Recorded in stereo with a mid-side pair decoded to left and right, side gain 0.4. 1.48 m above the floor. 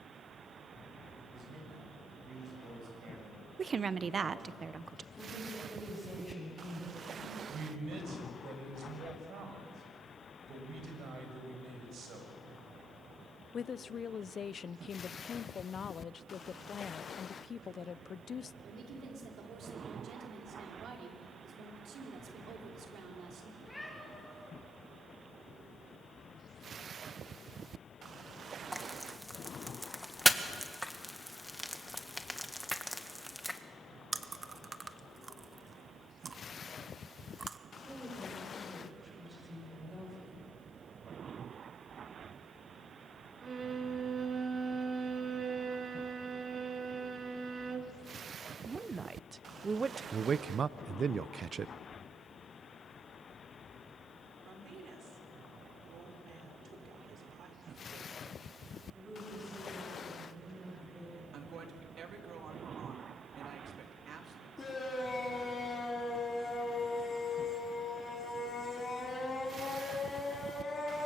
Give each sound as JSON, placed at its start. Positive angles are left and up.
{"t": 1.3, "sound": "a man speaking", "azimuth_deg": -60, "distance_m": 9.5}
{"t": 3.6, "sound": "a woman speaking", "azimuth_deg": -45, "distance_m": 0.9}
{"t": 5.2, "sound": "a woman speaking", "azimuth_deg": 25, "distance_m": 8.0}
{"t": 7.5, "sound": "a man speaking", "azimuth_deg": -70, "distance_m": 7.0}
{"t": 13.5, "sound": "a woman speaking", "azimuth_deg": 55, "distance_m": 0.6}
{"t": 18.6, "sound": "a woman speaking", "azimuth_deg": -70, "distance_m": 4.5}
{"t": 23.6, "sound": "a cat meowing", "azimuth_deg": 10, "distance_m": 8.5}
{"t": 28.7, "sound": "frying", "azimuth_deg": 5, "distance_m": 1.7}
{"t": 34.1, "sound": "chewing", "azimuth_deg": -35, "distance_m": 1.2}
{"t": 37.9, "sound": "a woman speaking", "azimuth_deg": -20, "distance_m": 7.5}
{"t": 43.4, "sound": "a violin", "azimuth_deg": -50, "distance_m": 2.5}
{"t": 48.6, "sound": "a woman speaking", "azimuth_deg": -35, "distance_m": 0.6}
{"t": 50.1, "sound": "a man speaking", "azimuth_deg": -50, "distance_m": 0.6}
{"t": 54.5, "sound": "a woman speaking", "azimuth_deg": -65, "distance_m": 4.5}
{"t": 58.9, "sound": "a woman speaking", "azimuth_deg": -15, "distance_m": 8.0}
{"t": 61.3, "sound": "a woman speaking", "azimuth_deg": -65, "distance_m": 3.0}
{"t": 64.6, "sound": "a shout", "azimuth_deg": 35, "distance_m": 5.0}